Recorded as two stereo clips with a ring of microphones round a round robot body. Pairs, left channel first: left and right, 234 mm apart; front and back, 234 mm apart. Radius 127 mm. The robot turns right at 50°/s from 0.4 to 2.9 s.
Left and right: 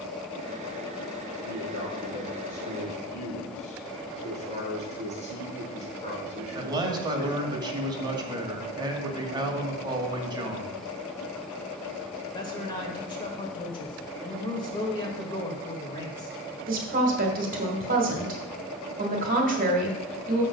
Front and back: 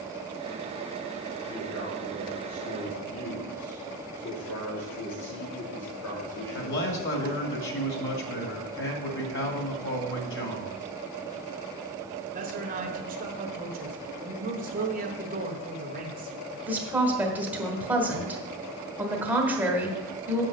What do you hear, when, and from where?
1.4 s a man speaking: 45° right, 5 m; by 7.3 s 30° left, 5 m
6.5 s a man speaking: 20° right, 1.8 m
12.3 s a man speaking: 150° left, 1.4 m
16.7 s a woman speaking: 105° right, 1.6 m